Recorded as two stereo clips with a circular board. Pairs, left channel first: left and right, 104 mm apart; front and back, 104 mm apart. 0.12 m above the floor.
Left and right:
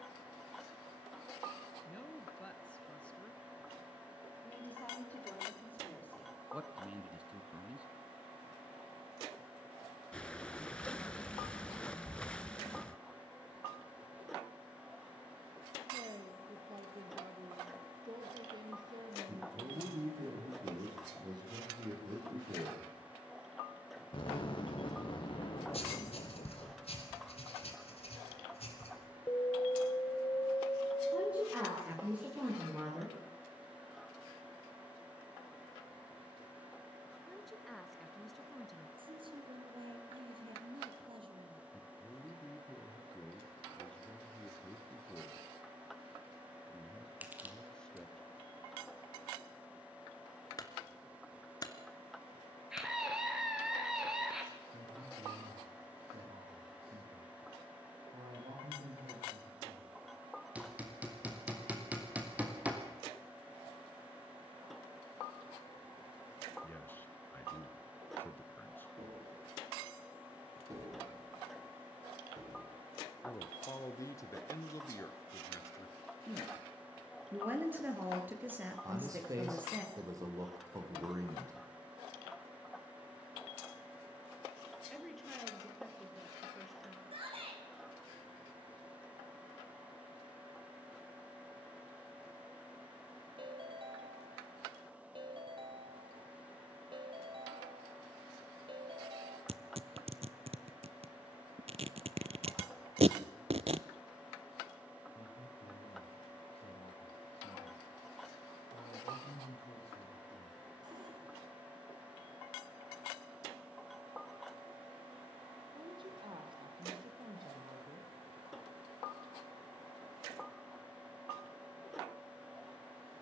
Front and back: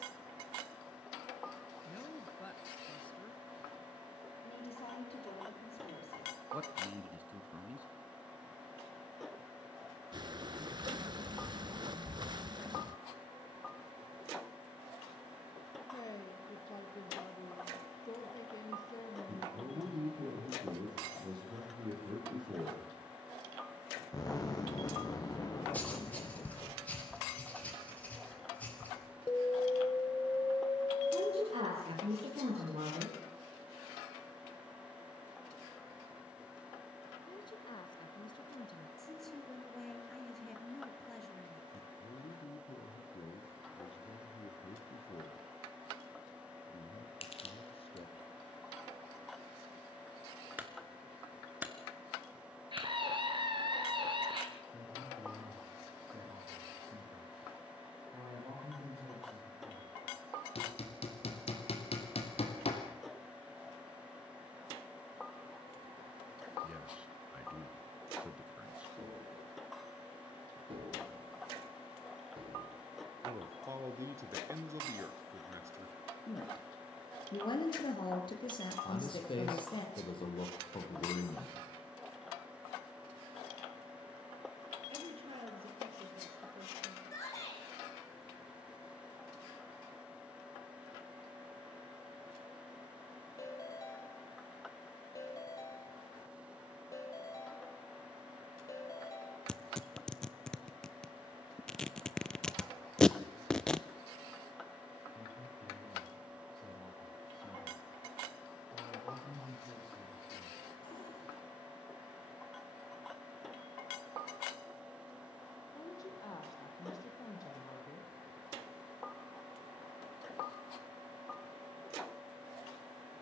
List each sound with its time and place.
1.9 s a woman speaking: 35° left, 1.1 m
4.4 s a woman speaking: 15° left, 5.5 m
6.5 s a man speaking: 140° right, 1.1 m
10.1 s breathing: 170° left, 0.6 m
15.9 s a woman speaking: 50° right, 3 m
19.3 s a man speaking: 135° right, 7.5 m
24.1 s an explosion: 55° left, 3.5 m
25.7 s writing: 75° left, 3.5 m
29.3 s an alarm: 50° left, 0.9 m
31.1 s a woman speaking: 165° right, 7 m
37.3 s a woman speaking: straight ahead, 1.6 m
39.0 s a woman speaking: 85° right, 2.5 m
41.7 s a man speaking: 10° left, 2.5 m
47.2 s crushing: 15° right, 2.0 m
50.6 s a clunk: 115° left, 2 m
52.7 s a scream: 170° right, 2 m
54.7 s a man speaking: 110° right, 7.5 m
60.5 s hammering: 15° right, 3.5 m
66.6 s a man speaking: 120° left, 1.1 m
69.0 s tapping: 120° right, 7.5 m
70.7 s tapping: 145° right, 6 m
73.2 s a man speaking: 135° left, 1.6 m
76.3 s a woman speaking: 20° right, 2.5 m
78.8 s a man speaking: 35° right, 4.5 m
84.9 s a woman speaking: straight behind, 3 m
87.1 s a shout: 60° right, 7 m
93.4 s a ringtone: 55° right, 2.5 m
99.5 s tearing paper: 85° right, 0.7 m
105.2 s a man speaking: 85° left, 5 m
110.8 s a cupboard door: 40° right, 6.5 m
115.8 s a woman speaking: 55° right, 3.5 m